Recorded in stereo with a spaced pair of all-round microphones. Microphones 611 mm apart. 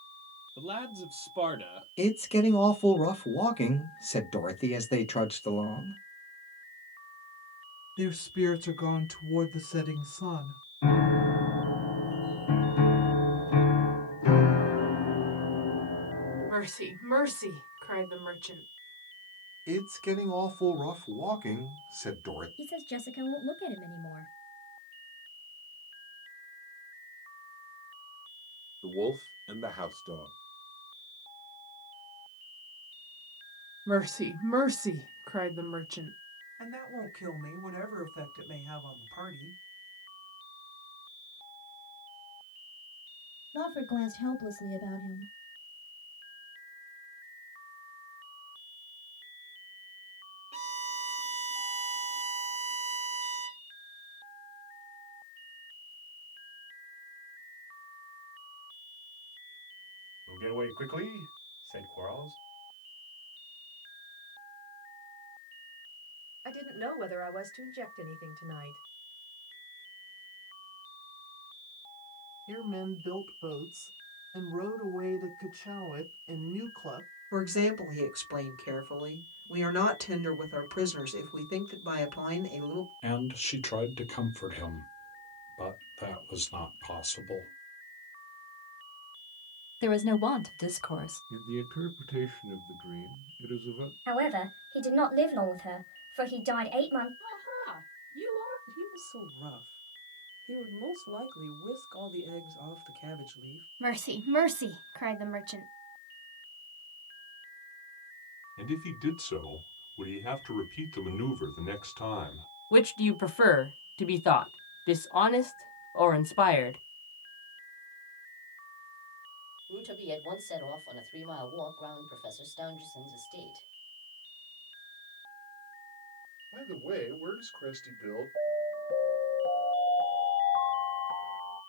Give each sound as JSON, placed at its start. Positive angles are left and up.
{"t": 0.6, "sound": "a man speaking", "side_deg": -10, "distance_m": 0.7}
{"t": 2.0, "sound": "a man speaking", "side_deg": 10, "distance_m": 0.8}
{"t": 8.0, "sound": "a woman speaking", "side_deg": 25, "distance_m": 1.4}
{"t": 10.8, "sound": "a piano", "side_deg": 45, "distance_m": 0.5}
{"t": 16.5, "sound": "a woman speaking", "side_deg": -30, "distance_m": 1.6}
{"t": 19.7, "sound": "a man speaking", "side_deg": -5, "distance_m": 0.9}
{"t": 22.6, "sound": "a woman speaking", "side_deg": 20, "distance_m": 0.6}
{"t": 28.8, "sound": "a man speaking", "side_deg": -5, "distance_m": 0.6}
{"t": 33.9, "sound": "a woman speaking", "side_deg": -5, "distance_m": 0.7}
{"t": 36.6, "sound": "a woman speaking", "side_deg": -35, "distance_m": 1.6}
{"t": 43.5, "sound": "a woman speaking", "side_deg": 70, "distance_m": 0.8}
{"t": 50.5, "sound": "a violin", "side_deg": -10, "distance_m": 0.5}
{"t": 60.3, "sound": "a man speaking", "side_deg": -40, "distance_m": 1.5}
{"t": 66.5, "sound": "a woman speaking", "side_deg": -60, "distance_m": 1.1}
{"t": 72.5, "sound": "a woman speaking", "side_deg": -60, "distance_m": 1.5}
{"t": 77.3, "sound": "a woman speaking", "side_deg": -25, "distance_m": 1.4}
{"t": 83.0, "sound": "a man speaking", "side_deg": 10, "distance_m": 0.9}
{"t": 89.8, "sound": "a woman speaking", "side_deg": 45, "distance_m": 0.6}
{"t": 91.3, "sound": "a man speaking", "side_deg": -30, "distance_m": 0.6}
{"t": 94.1, "sound": "a man speaking", "side_deg": -55, "distance_m": 1.2}
{"t": 97.2, "sound": "a woman speaking", "side_deg": -50, "distance_m": 1.3}
{"t": 98.7, "sound": "a woman speaking", "side_deg": -50, "distance_m": 0.9}
{"t": 103.8, "sound": "a woman speaking", "side_deg": -40, "distance_m": 0.5}
{"t": 108.6, "sound": "a man speaking", "side_deg": 40, "distance_m": 1.4}
{"t": 112.7, "sound": "a man speaking", "side_deg": 45, "distance_m": 0.5}
{"t": 119.7, "sound": "a woman speaking", "side_deg": -40, "distance_m": 1.6}
{"t": 126.5, "sound": "a man speaking", "side_deg": -70, "distance_m": 1.2}
{"t": 128.3, "sound": "an alarm", "side_deg": -30, "distance_m": 1.8}